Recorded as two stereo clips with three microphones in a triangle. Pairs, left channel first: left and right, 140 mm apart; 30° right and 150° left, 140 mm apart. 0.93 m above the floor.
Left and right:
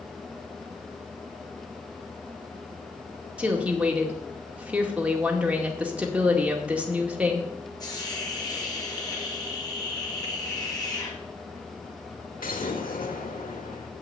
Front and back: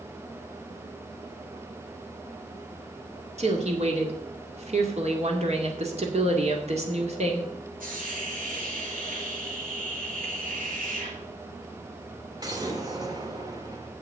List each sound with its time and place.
3.4 s a woman speaking: 170° right, 2.0 m
7.8 s a hiss: 150° left, 2.5 m
12.4 s an explosion: 90° left, 1.6 m